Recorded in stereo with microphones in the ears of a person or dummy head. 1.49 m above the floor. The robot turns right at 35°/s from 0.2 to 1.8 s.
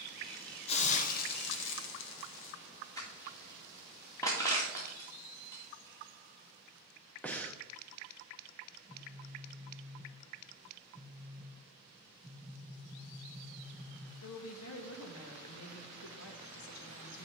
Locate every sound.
0.7 s a hiss: 35° left, 1.1 m; by 2.5 s 75° left, 1.1 m
3.0 s crushing: 20° left (ahead or behind), 2 m
7.2 s breathing: 10° left (ahead or behind), 0.8 m
8.7 s a phone buzzing: 15° left (ahead or behind), 4.5 m
14.2 s a woman speaking: 80° left, 1.7 m